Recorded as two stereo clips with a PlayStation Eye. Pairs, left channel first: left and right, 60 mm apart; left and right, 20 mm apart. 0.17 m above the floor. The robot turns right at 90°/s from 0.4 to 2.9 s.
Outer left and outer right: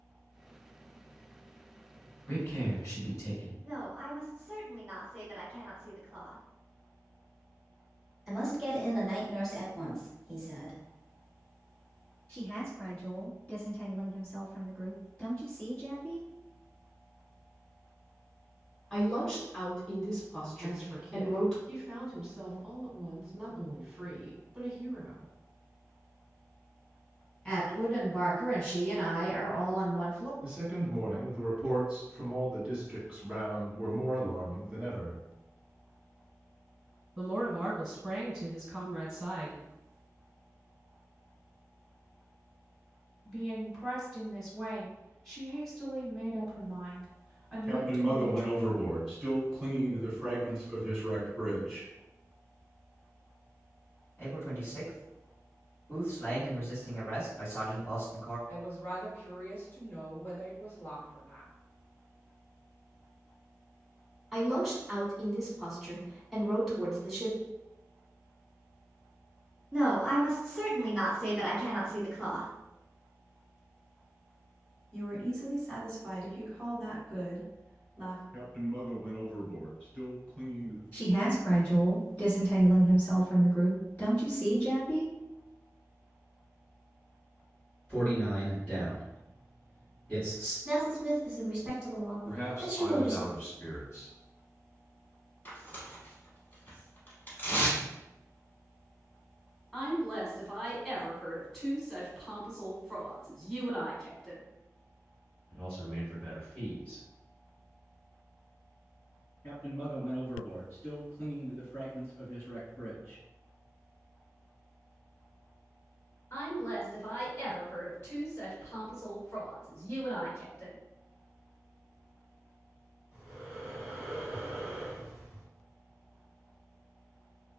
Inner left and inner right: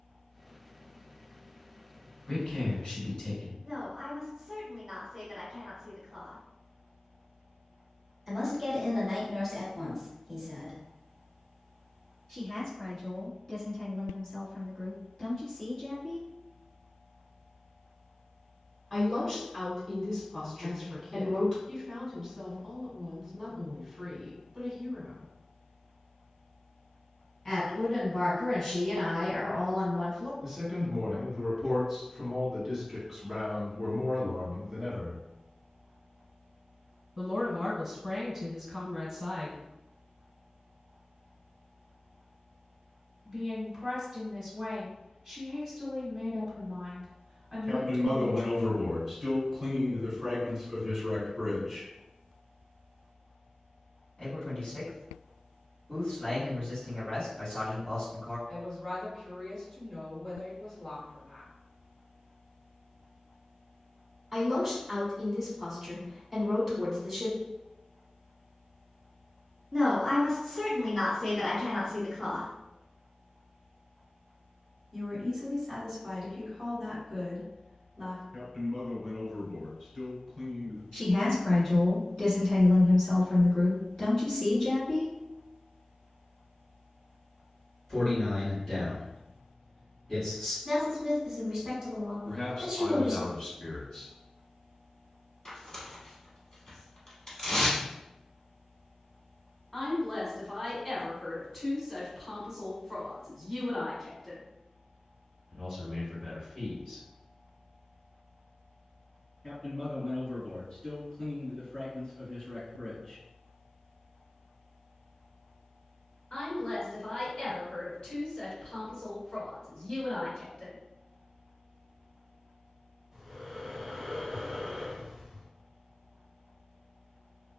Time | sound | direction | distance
2.3 | a man speaking | 50° left | 2.0 m
3.6 | a woman speaking | 10° right (ahead or behind) | 1.2 m
8.3 | a woman speaking | 5° right (ahead or behind) | 1.2 m
12.3 | a woman speaking | 25° left (ahead or behind) | 1.9 m
18.9 | a woman speaking | 15° left (ahead or behind) | 1.4 m
20.6 | a woman speaking | 10° right (ahead or behind) | 1.1 m
27.4 | a woman speaking | 15° left (ahead or behind) | 1.3 m
30.4 | a man speaking | 20° right (ahead or behind) | 1.4 m
37.2 | a woman speaking | 5° right (ahead or behind) | 1.3 m
43.2 | a woman speaking | centre (ahead or behind) | 1.5 m
47.7 | a man speaking | centre (ahead or behind) | 1.2 m
54.2 | a man speaking | 45° left (ahead or behind) | 1.7 m
58.5 | a woman speaking | 35° left (ahead or behind) | 1.1 m
64.3 | a woman speaking | 5° right (ahead or behind) | 1.2 m
69.7 | a woman speaking | centre (ahead or behind) | 1.4 m
74.9 | a woman speaking | 10° left (ahead or behind) | 1.4 m
78.3 | a man speaking | 15° left (ahead or behind) | 1.2 m
80.9 | a woman speaking | 35° left (ahead or behind) | 1.6 m
87.9 | a man speaking | 20° left (ahead or behind) | 1.4 m
90.7 | a woman speaking | 15° right (ahead or behind) | 1.1 m
92.2 | a man speaking | 50° left (ahead or behind) | 1.7 m
95.5 | tearing paper | 35° left (ahead or behind) | 0.9 m
99.7 | a woman speaking | centre (ahead or behind) | 1.0 m
105.5 | a man speaking | 20° left (ahead or behind) | 1.9 m
109.4 | a man speaking | 45° left (ahead or behind) | 1.7 m
116.3 | a woman speaking | 50° left (ahead or behind) | 2.0 m
123.1 | breathing | 15° right (ahead or behind) | 1.1 m